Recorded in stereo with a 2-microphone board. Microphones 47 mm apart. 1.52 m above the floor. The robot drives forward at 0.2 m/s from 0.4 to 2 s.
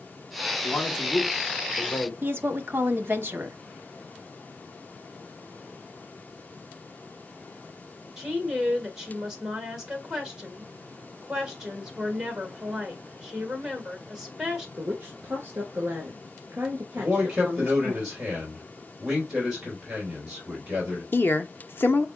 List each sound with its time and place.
0.6 s a man speaking: 45° left (ahead or behind), 1.7 m; by 2.1 s 40° left (ahead or behind), 1.9 m
2.2 s a woman speaking: 45° right (ahead or behind), 0.9 m
8.2 s a woman speaking: 10° right (ahead or behind), 1.9 m
14.8 s a woman speaking: 45° right (ahead or behind), 1.6 m
16.9 s a man speaking: 10° right (ahead or behind), 2.5 m
21.1 s a woman speaking: 45° left (ahead or behind), 0.6 m